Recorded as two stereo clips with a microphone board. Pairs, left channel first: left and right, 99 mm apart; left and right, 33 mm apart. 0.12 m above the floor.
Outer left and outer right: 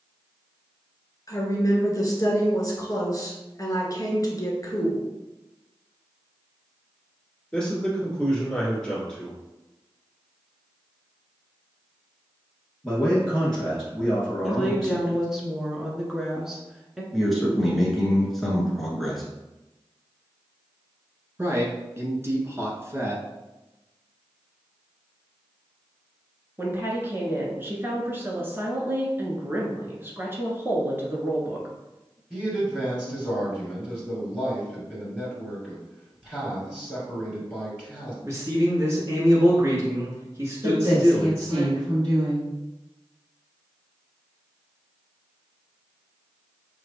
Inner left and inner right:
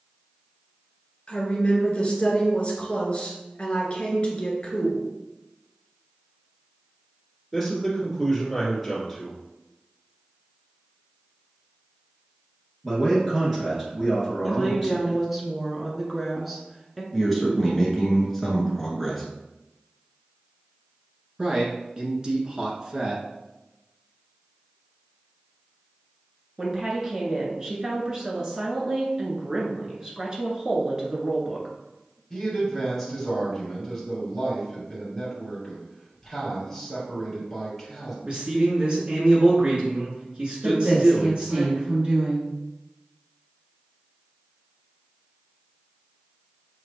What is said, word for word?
I remember the study was close, and I came to get cool. This is the conclusion I have jumped to. By way of contrast, we offer our own Laying down experience. once more on the grass and We are certainly making some progress. Right, in deep hot fat. When Patty came in, she found Priscilla silently and grimly scratching a hole into the roll book. He had advanced his argument as though life had been a network of paths separated by chasms. Receiving this amiable greeting, he That stood this still he in abstained from doing.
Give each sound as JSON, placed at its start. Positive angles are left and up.
{"t": 1.3, "sound": "a woman speaking", "side_deg": 35, "distance_m": 1.4}
{"t": 7.5, "sound": "a man speaking", "side_deg": 10, "distance_m": 1.9}
{"t": 12.8, "sound": "a man speaking", "side_deg": 5, "distance_m": 1.4}
{"t": 14.4, "sound": "a woman speaking", "side_deg": -5, "distance_m": 1.1}
{"t": 17.1, "sound": "a man speaking", "side_deg": 0, "distance_m": 1.6}
{"t": 21.4, "sound": "a man speaking", "side_deg": -25, "distance_m": 1.2}
{"t": 26.6, "sound": "a woman speaking", "side_deg": -25, "distance_m": 1.3}
{"t": 32.3, "sound": "a man speaking", "side_deg": 0, "distance_m": 2.0}
{"t": 38.2, "sound": "a man speaking", "side_deg": -25, "distance_m": 1.5}
{"t": 40.6, "sound": "a woman speaking", "side_deg": -45, "distance_m": 2.5}